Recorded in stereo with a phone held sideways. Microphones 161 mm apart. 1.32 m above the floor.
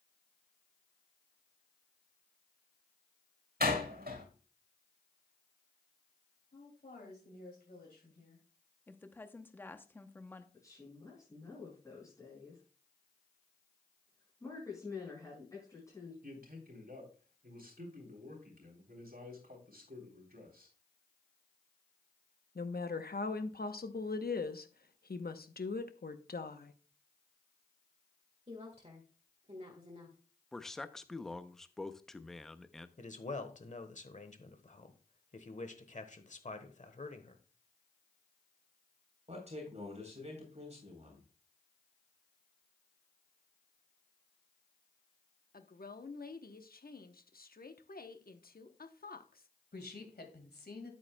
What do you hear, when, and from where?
3.6 s a door slam: 75° right (ahead or behind), 4 m
6.5 s a woman speaking: 70° left (ahead or behind), 3 m
8.9 s a woman speaking: 10° left (ahead or behind), 0.7 m
10.5 s a woman speaking: 20° left (ahead or behind), 5.5 m
16.2 s a man speaking: 75° right (ahead or behind), 3.5 m
22.6 s a woman speaking: 70° left (ahead or behind), 0.8 m
28.5 s a woman speaking: 45° right (ahead or behind), 1.6 m
30.5 s a man speaking: centre (ahead or behind), 0.6 m
33.0 s a man speaking: 50° left (ahead or behind), 1.1 m
39.3 s a man speaking: 45° right (ahead or behind), 3.5 m
45.5 s a woman speaking: 65° left (ahead or behind), 0.9 m
49.7 s a woman speaking: 80° left, 1.9 m